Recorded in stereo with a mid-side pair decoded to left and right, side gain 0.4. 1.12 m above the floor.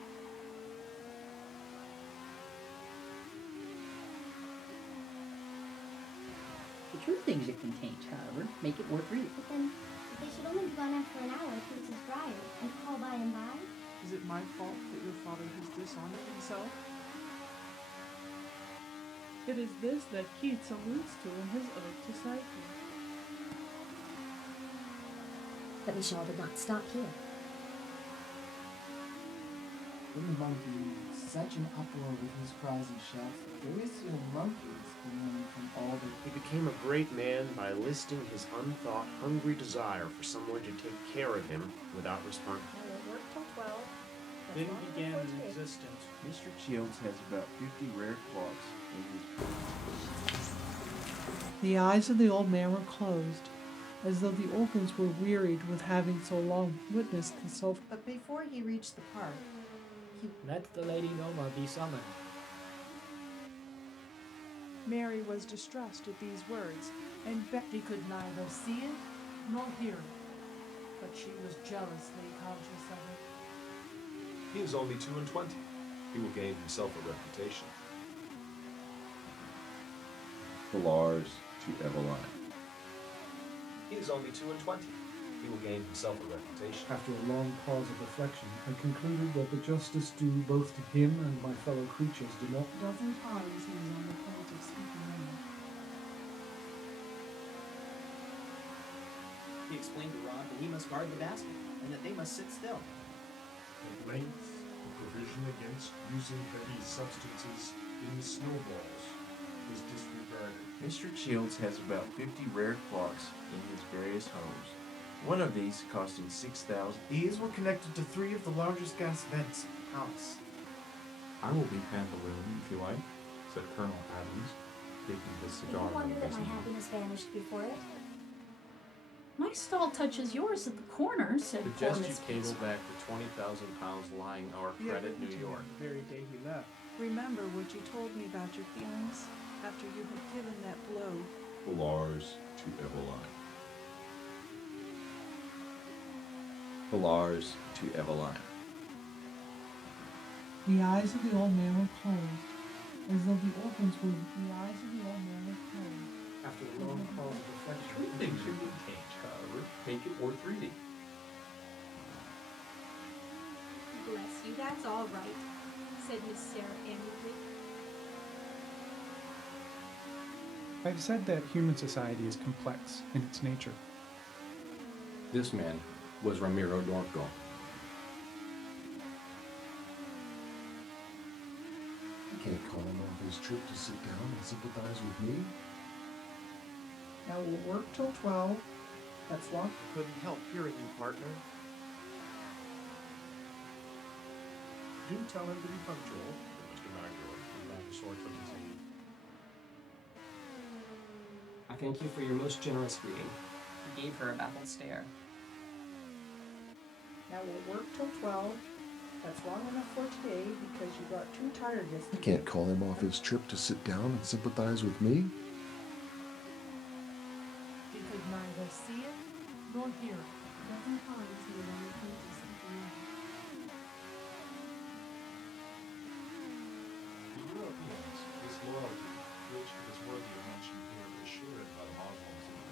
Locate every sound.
6.9 s a man speaking: 40° right, 0.6 m
9.4 s a woman speaking: 30° left, 1.2 m
14.0 s a woman speaking: straight ahead, 0.6 m
19.5 s a woman speaking: 45° right, 0.5 m
25.9 s a woman speaking: 35° left, 1.2 m
30.1 s a woman speaking: 65° left, 1.4 m
36.2 s a man speaking: 45° right, 0.9 m
42.7 s a woman speaking: 45° right, 0.9 m
44.5 s a man speaking: 45° left, 1.1 m
46.2 s a man speaking: 30° right, 0.6 m
49.4 s a bird: 50° left, 0.5 m
51.6 s a woman speaking: 15° right, 0.6 m
57.9 s a woman speaking: 35° left, 1.3 m
60.4 s a man speaking: 60° right, 0.7 m
64.9 s a woman speaking: 35° left, 0.5 m
67.7 s a woman speaking: 35° left, 1.3 m
74.5 s a man speaking: 40° left, 1.2 m
80.7 s a man speaking: 35° right, 0.5 m
83.9 s a man speaking: 65° left, 2.0 m
86.9 s a man speaking: 65° right, 0.7 m
92.7 s a woman speaking: 65° right, 0.8 m
99.7 s a man speaking: 60° left, 1.3 m
103.8 s a man speaking: 55° left, 2 m
110.8 s a man speaking: 40° left, 1.2 m
117.1 s a man speaking: 50° left, 1.6 m
121.4 s a man speaking: 45° left, 1.2 m
125.7 s a woman speaking: 55° left, 1.9 m
129.4 s a woman speaking: 35° left, 1.2 m
131.6 s a man speaking: 40° left, 1.1 m
134.8 s a woman speaking: 15° left, 0.6 m
137.0 s a woman speaking: 5° left, 0.7 m
141.7 s a man speaking: 60° left, 1.4 m
146.9 s a man speaking: 50° left, 0.7 m
150.7 s a woman speaking: 30° right, 1.0 m
154.3 s a woman speaking: 50° right, 1.1 m
156.4 s a man speaking: 65° left, 1.7 m
157.8 s a man speaking: 65° left, 1.9 m
163.9 s a woman speaking: 50° left, 2 m
170.8 s a man speaking: 40° right, 0.5 m
175.3 s a man speaking: 25° left, 0.8 m
182.3 s a man speaking: 65° left, 2 m
187.3 s a woman speaking: 70° left, 1.4 m
189.8 s a man speaking: 25° right, 0.8 m
195.0 s a man speaking: 50° right, 1.0 m
201.7 s a man speaking: 35° left, 1.5 m
203.8 s a man speaking: 40° right, 1.1 m
207.3 s a woman speaking: 60° left, 1.6 m
212.1 s a man speaking: 40° left, 0.6 m
217.9 s a woman speaking: 5° right, 0.9 m
220.6 s a woman speaking: 70° left, 1.6 m
227.3 s a man speaking: 70° left, 2 m